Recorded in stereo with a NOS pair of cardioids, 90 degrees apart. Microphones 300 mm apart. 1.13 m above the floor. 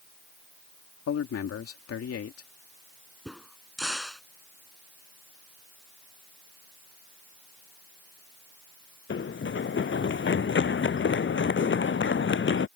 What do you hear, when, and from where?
1.1 s a man speaking: 55° left
3.2 s a crack: straight ahead
9.1 s running footsteps: 40° left